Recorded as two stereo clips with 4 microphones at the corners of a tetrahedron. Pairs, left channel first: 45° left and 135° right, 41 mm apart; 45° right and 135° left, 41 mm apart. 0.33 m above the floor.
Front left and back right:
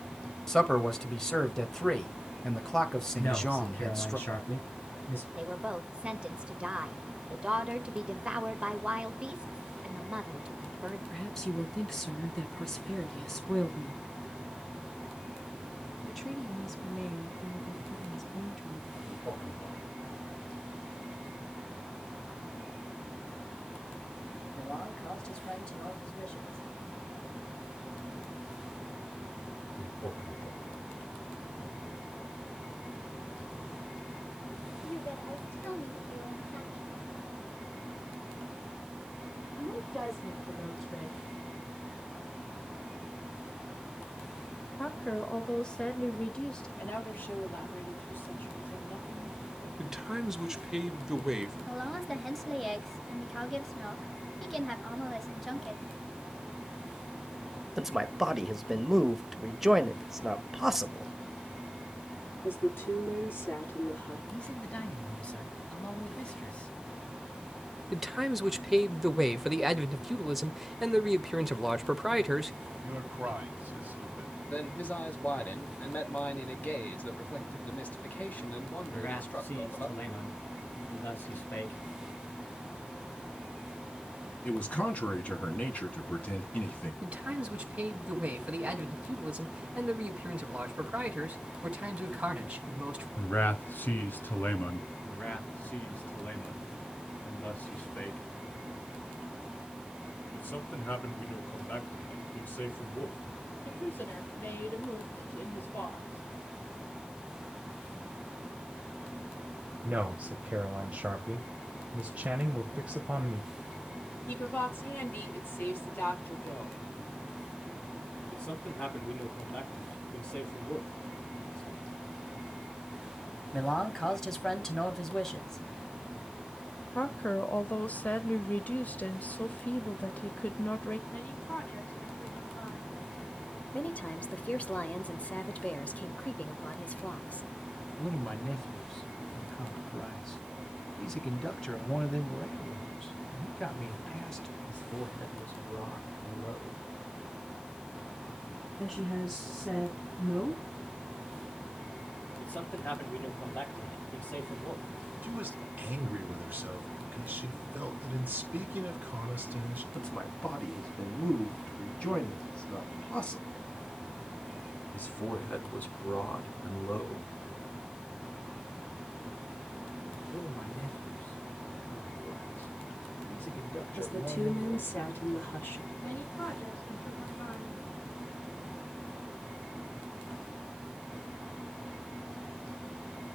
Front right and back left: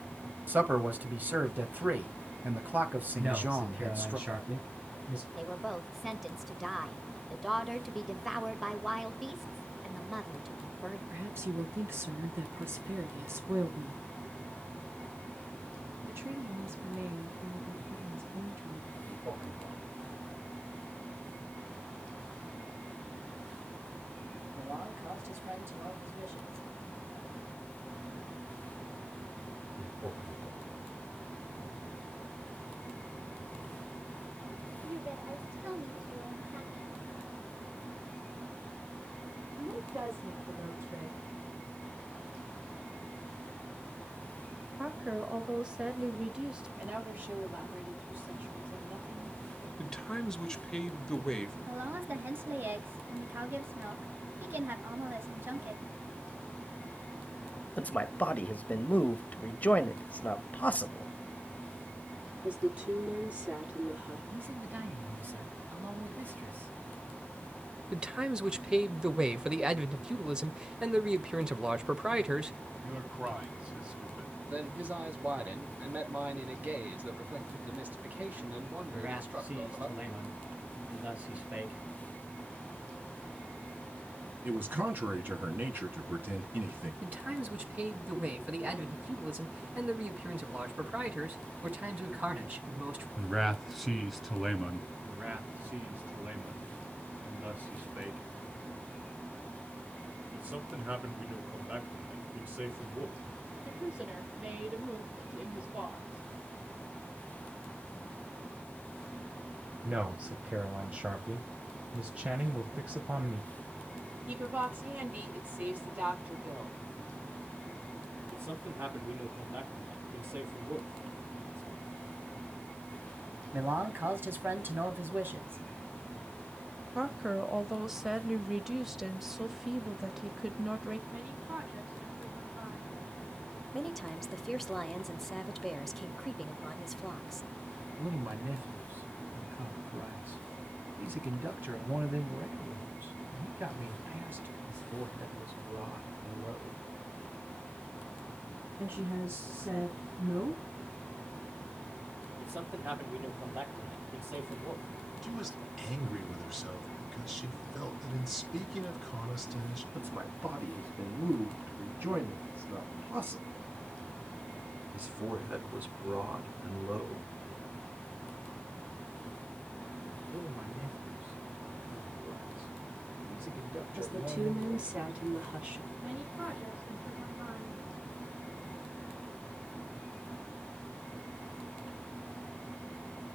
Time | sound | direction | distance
0.5 | a man speaking | 120° left | 2 m
3.2 | a man speaking | 75° left | 4.5 m
5.4 | a woman speaking | 140° right | 1.4 m
11.1 | a woman speaking | 125° left | 3 m
16.0 | a woman speaking | 130° left | 3 m
19.0 | a man speaking | 110° left | 5 m
24.6 | a man speaking | 110° left | 5 m
29.8 | a man speaking | 100° left | 7 m
34.8 | a woman speaking | 90° left | 8 m
39.6 | a woman speaking | 130° left | 3.5 m
44.8 | a woman speaking | 90° left | 0.9 m
46.8 | a woman speaking | 85° left | 7 m
49.8 | a man speaking | 80° right | 1.2 m
51.7 | a woman speaking | 135° left | 1.9 m
57.8 | a man speaking | 55° right | 1.2 m
62.4 | a woman speaking | 80° left | 8 m
64.3 | a man speaking | 105° left | 2 m
67.9 | a man speaking | 150° left | 0.8 m
72.8 | a man speaking | 175° right | 2.5 m
74.5 | a man speaking | 90° left | 2.5 m
78.9 | a man speaking | 80° left | 5 m
84.4 | a man speaking | 100° left | 3.5 m
87.0 | a man speaking | 170° left | 2.5 m
93.2 | a man speaking | 45° left | 1.9 m
95.0 | a man speaking | 95° left | 3.5 m
100.3 | a man speaking | 85° left | 4.5 m
103.6 | a woman speaking | 70° left | 5.5 m
109.8 | a man speaking | straight behind | 1.3 m
114.3 | a woman speaking | 85° left | 7 m
118.3 | a man speaking | 110° left | 6 m
123.5 | a man speaking | 125° left | 2 m
127.0 | a woman speaking | 60° left | 1.0 m
131.1 | a woman speaking | 95° left | 3.5 m
133.7 | a woman speaking | 35° left | 1.1 m
138.0 | a man speaking | 120° left | 2.5 m
144.7 | a man speaking | 105° left | 6 m
148.8 | a woman speaking | 125° left | 3 m
152.4 | a man speaking | 100° left | 7 m
155.2 | a man speaking | 155° right | 2.0 m
159.9 | a man speaking | 110° left | 4 m
164.9 | a man speaking | 90° left | 4 m
170.3 | a man speaking | 100° left | 6.5 m
174.0 | a woman speaking | 80° left | 6.5 m
176.0 | a woman speaking | 80° left | 4.5 m